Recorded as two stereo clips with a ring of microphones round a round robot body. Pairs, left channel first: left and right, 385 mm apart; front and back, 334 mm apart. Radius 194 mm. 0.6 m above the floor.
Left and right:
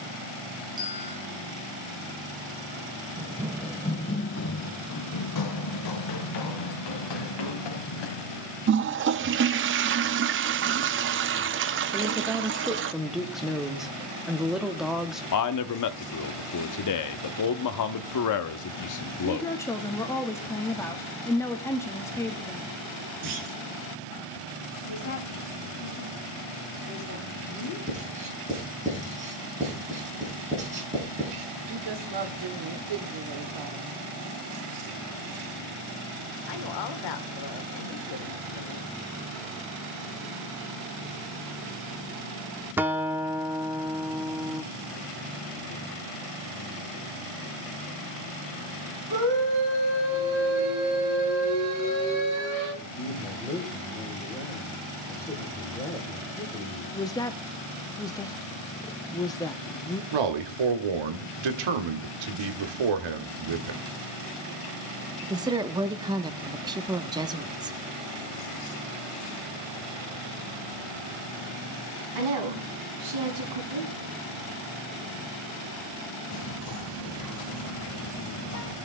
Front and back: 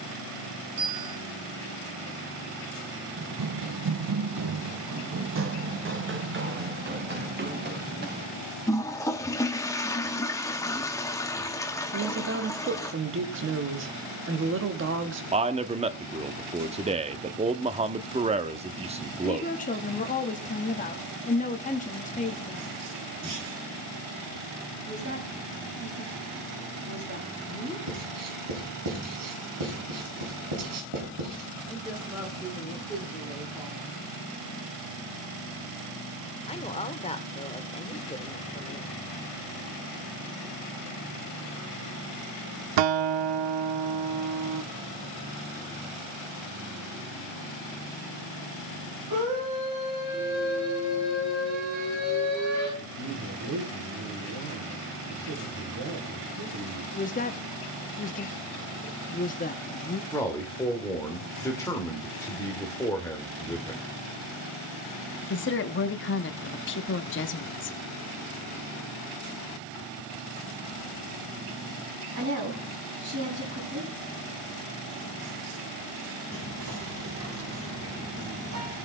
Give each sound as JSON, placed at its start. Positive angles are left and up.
{"t": 0.8, "sound": "a bell", "azimuth_deg": -135, "distance_m": 5.0}
{"t": 3.2, "sound": "running footsteps", "azimuth_deg": -155, "distance_m": 0.8}
{"t": 8.7, "sound": "a toilet flushing", "azimuth_deg": -70, "distance_m": 0.5}
{"t": 11.9, "sound": "a woman speaking", "azimuth_deg": 180, "distance_m": 1.2}
{"t": 15.3, "sound": "a man speaking", "azimuth_deg": 115, "distance_m": 1.0}
{"t": 19.2, "sound": "a woman speaking", "azimuth_deg": 15, "distance_m": 1.2}
{"t": 23.2, "sound": "a clunk", "azimuth_deg": -130, "distance_m": 3.0}
{"t": 24.9, "sound": "a woman speaking", "azimuth_deg": 140, "distance_m": 4.0}
{"t": 27.9, "sound": "writing", "azimuth_deg": -160, "distance_m": 3.5}
{"t": 31.7, "sound": "a woman speaking", "azimuth_deg": -100, "distance_m": 1.8}
{"t": 36.5, "sound": "a woman speaking", "azimuth_deg": 70, "distance_m": 1.6}
{"t": 42.8, "sound": "a guitar", "azimuth_deg": -175, "distance_m": 0.6}
{"t": 49.1, "sound": "a scream", "azimuth_deg": -130, "distance_m": 7.0}
{"t": 52.8, "sound": "a man speaking", "azimuth_deg": 175, "distance_m": 3.0}
{"t": 56.9, "sound": "a woman speaking", "azimuth_deg": 20, "distance_m": 0.6}
{"t": 60.1, "sound": "a man speaking", "azimuth_deg": -80, "distance_m": 1.6}
{"t": 65.2, "sound": "a woman speaking", "azimuth_deg": -15, "distance_m": 0.8}
{"t": 72.2, "sound": "a woman speaking", "azimuth_deg": -120, "distance_m": 5.0}
{"t": 76.3, "sound": "whispering", "azimuth_deg": 140, "distance_m": 3.0}